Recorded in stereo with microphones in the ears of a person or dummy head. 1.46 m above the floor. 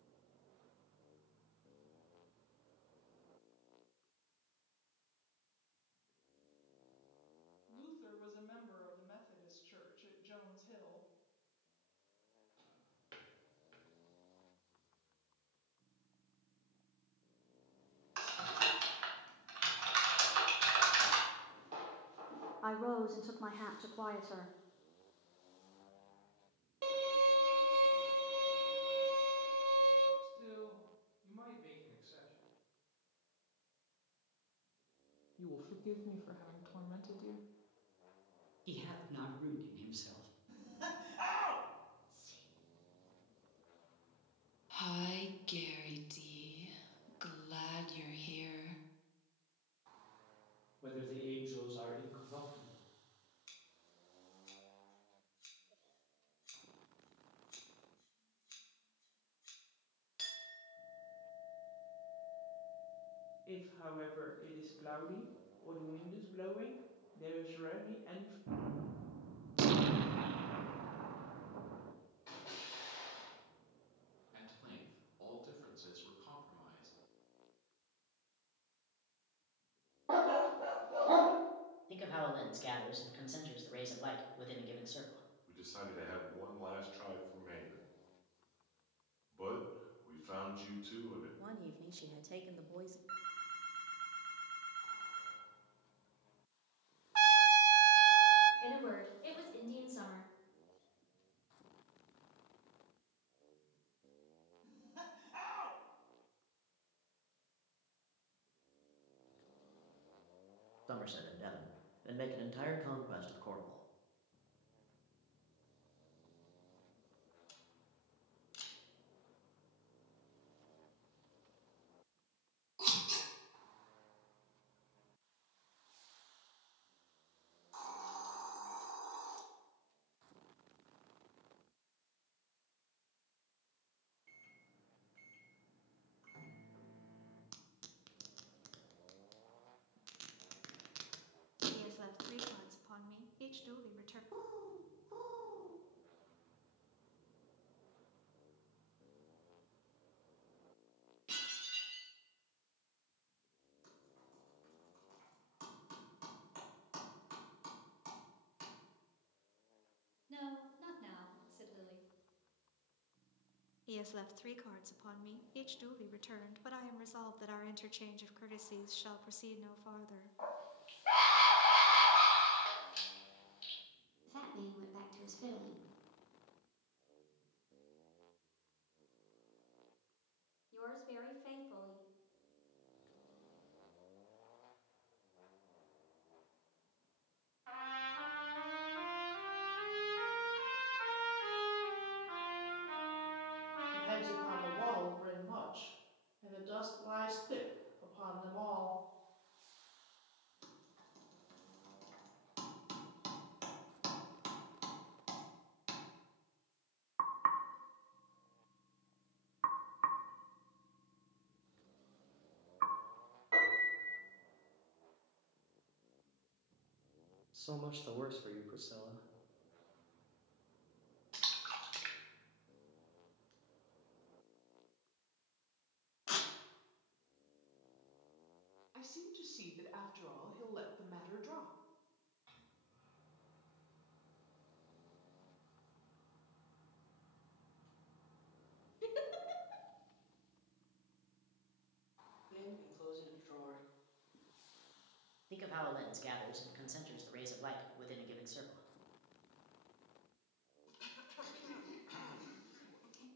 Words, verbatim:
Luther was a member of the Methodist Church at Jones Hill. I rose and took my hat to quiet her. Still, you might make an exception. You will forgive me for having tormented you? He hath not root in himself. Ow! See. Hi, Gary D. Glad you're here. Whether the angels are incorruptible. If, however, it is cloudy, or the wind is blowing, there is rarely any... At length, all differences were compromised. Think of how a lens gathers and concenters the rays of light within a given circle. We decided to have one last try for Maven. But we found you too, and it... One evening she had taken the boys... In a word, it was Indian summer. Ow! Somerset and Devon, and make an entire conquest of Cornwall. He has left three cards upon me, each duly returned. No, not now, said Lily. He has left three cards upon me, each duly returned, but I am resolved that our interchange of courtesies shall proceed no farther. Fat Man went back to his fiddling. Yours very faithfully. The heads upon the wall grin much, and the dust lies thick upon them all. So much the worse for you, Priscilla. I seem to see that after all he'll let the matter drop. In and closing its drawer. Think of how a lens gathers and concenters the rays of light within a given circle.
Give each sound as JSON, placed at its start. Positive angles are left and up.
{"t": 7.7, "sound": "a woman speaking", "side_deg": 45, "distance_m": 1.6}
{"t": 12.6, "sound": "a drawer", "side_deg": -25, "distance_m": 1.1}
{"t": 18.2, "sound": "typing on a keyboard", "side_deg": -65, "distance_m": 1.4}
{"t": 21.3, "sound": "footsteps", "side_deg": -35, "distance_m": 2.0}
{"t": 22.6, "sound": "a woman speaking", "side_deg": 10, "distance_m": 0.5}
{"t": 26.8, "sound": "a violin", "side_deg": -65, "distance_m": 1.1}
{"t": 30.2, "sound": "a man speaking", "side_deg": -25, "distance_m": 1.9}
{"t": 35.4, "sound": "a woman speaking", "side_deg": 70, "distance_m": 0.6}
{"t": 38.7, "sound": "a man speaking", "side_deg": -80, "distance_m": 1.7}
{"t": 40.5, "sound": "laughter", "side_deg": -70, "distance_m": 2.5}
{"t": 42.1, "sound": "whispering", "side_deg": 20, "distance_m": 2.0}
{"t": 44.7, "sound": "a woman speaking", "side_deg": 35, "distance_m": 1.0}
{"t": 50.8, "sound": "a man speaking", "side_deg": 5, "distance_m": 2.5}
{"t": 53.5, "sound": "scissors", "side_deg": 20, "distance_m": 1.0}
{"t": 60.2, "sound": "a clink", "side_deg": 0, "distance_m": 2.0}
{"t": 63.5, "sound": "a woman speaking", "side_deg": 15, "distance_m": 1.1}
{"t": 68.5, "sound": "a gunshot", "side_deg": -85, "distance_m": 0.5}
{"t": 72.3, "sound": "an explosion", "side_deg": 15, "distance_m": 2.5}
{"t": 74.3, "sound": "a man speaking", "side_deg": -80, "distance_m": 1.7}
{"t": 80.1, "sound": "a dog barking", "side_deg": -30, "distance_m": 1.1}
{"t": 81.9, "sound": "a man speaking", "side_deg": 5, "distance_m": 3.0}
{"t": 85.5, "sound": "a man speaking", "side_deg": -5, "distance_m": 3.0}
{"t": 91.4, "sound": "a woman speaking", "side_deg": -40, "distance_m": 0.7}
{"t": 93.1, "sound": "a phone ringing", "side_deg": -40, "distance_m": 0.9}
{"t": 97.2, "sound": "a trumpet", "side_deg": -70, "distance_m": 0.7}
{"t": 98.6, "sound": "a woman speaking", "side_deg": 45, "distance_m": 1.6}
{"t": 104.6, "sound": "laughter", "side_deg": -20, "distance_m": 3.0}
{"t": 110.9, "sound": "a man speaking", "side_deg": -35, "distance_m": 0.9}
{"t": 117.5, "sound": "a camera shutter", "side_deg": 75, "distance_m": 1.3}
{"t": 122.8, "sound": "scissors", "side_deg": -55, "distance_m": 2.5}
{"t": 127.7, "sound": "a hiss", "side_deg": -75, "distance_m": 1.8}
{"t": 134.3, "sound": "a microwave", "side_deg": -40, "distance_m": 0.6}
{"t": 137.5, "sound": "tearing paper", "side_deg": -75, "distance_m": 0.6}
{"t": 141.7, "sound": "a woman speaking", "side_deg": -70, "distance_m": 0.9}
{"t": 144.3, "sound": "a bird", "side_deg": -15, "distance_m": 0.6}
{"t": 151.3, "sound": "dishes clattering", "side_deg": -40, "distance_m": 2.5}
{"t": 153.8, "sound": "typing on a keyboard", "side_deg": -35, "distance_m": 3.5}
{"t": 160.3, "sound": "a woman speaking", "side_deg": -40, "distance_m": 1.8}
{"t": 163.9, "sound": "a woman speaking", "side_deg": 60, "distance_m": 0.6}
{"t": 170.4, "sound": "a scream", "side_deg": 40, "distance_m": 1.6}
{"t": 174.3, "sound": "a woman speaking", "side_deg": -50, "distance_m": 1.6}
{"t": 180.7, "sound": "a woman speaking", "side_deg": 75, "distance_m": 1.2}
{"t": 187.7, "sound": "a trumpet", "side_deg": -60, "distance_m": 2.5}
{"t": 193.9, "sound": "a woman speaking", "side_deg": -55, "distance_m": 1.8}
{"t": 200.6, "sound": "typing on a keyboard", "side_deg": -40, "distance_m": 2.0}
{"t": 207.2, "sound": "knocking", "side_deg": -50, "distance_m": 0.6}
{"t": 213.5, "sound": "a piano", "side_deg": -15, "distance_m": 2.5}
{"t": 217.5, "sound": "a man speaking", "side_deg": -15, "distance_m": 0.7}
{"t": 221.3, "sound": "a splash", "side_deg": -50, "distance_m": 0.8}
{"t": 226.3, "sound": "tearing paper", "side_deg": 60, "distance_m": 0.7}
{"t": 228.9, "sound": "a woman speaking", "side_deg": -20, "distance_m": 1.6}
{"t": 232.5, "sound": "a microwave", "side_deg": -10, "distance_m": 1.8}
{"t": 239.0, "sound": "a giggle", "side_deg": 40, "distance_m": 1.0}
{"t": 242.5, "sound": "a drawer", "side_deg": 55, "distance_m": 1.2}
{"t": 245.5, "sound": "a man speaking", "side_deg": -40, "distance_m": 1.2}
{"t": 250.9, "sound": "throat clearing", "side_deg": 80, "distance_m": 1.1}